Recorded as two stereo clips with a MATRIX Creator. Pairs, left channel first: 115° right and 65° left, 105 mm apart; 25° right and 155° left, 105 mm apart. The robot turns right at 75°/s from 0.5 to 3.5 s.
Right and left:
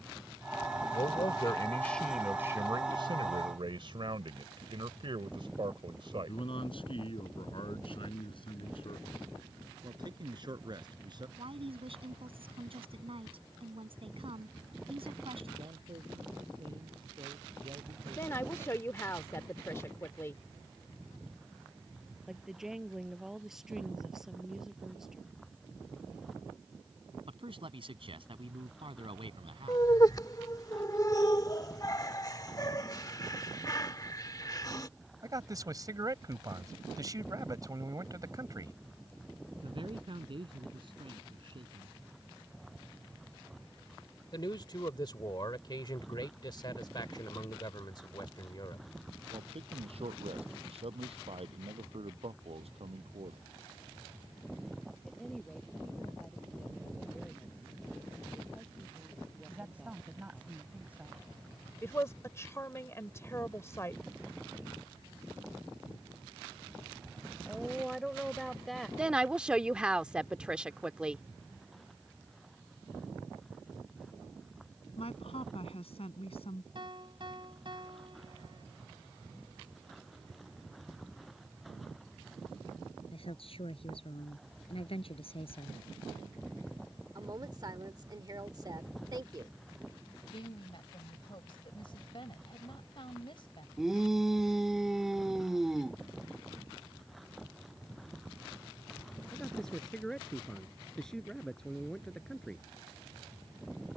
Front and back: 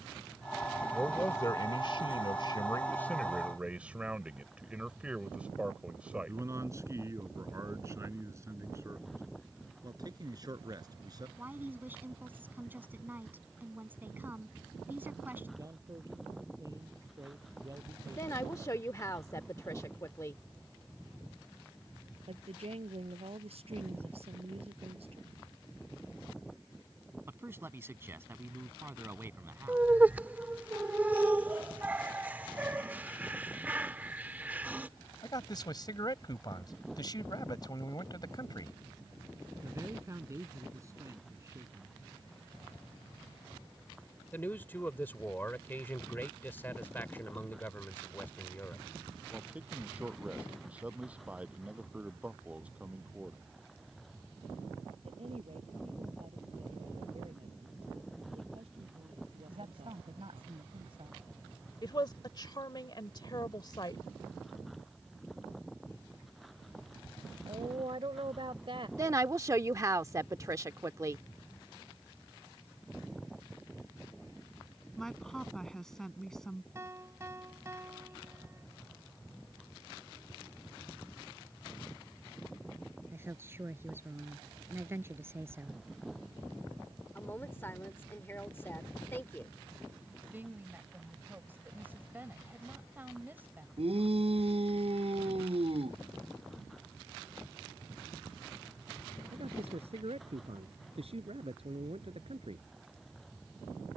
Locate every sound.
0.9 s a man speaking: 110° right; by 6.5 s 80° left
6.3 s a man speaking: 140° right
9.8 s a man speaking: 110° left
11.4 s a woman speaking: 90° left
15.6 s a man speaking: 100° left
18.2 s a woman speaking: 65° right
22.3 s a woman speaking: 155° left
27.3 s a man speaking: 90° left
29.7 s laughter: 140° right
35.2 s a man speaking: 20° left
39.6 s a man speaking: 100° left
44.3 s a man speaking: 90° right
49.3 s a man speaking: 80° left
55.0 s a woman speaking: 160° left
59.5 s a woman speaking: 140° left
61.8 s a woman speaking: 55° right
67.5 s a woman speaking: 160° left
69.0 s a woman speaking: 140° left
75.0 s a woman speaking: 105° right
76.8 s a piano: 95° left
83.1 s a woman speaking: 135° right
87.2 s a woman speaking: 40° left
90.3 s a woman speaking: 135° right
93.8 s a shout: 155° left
99.3 s a man speaking: 165° left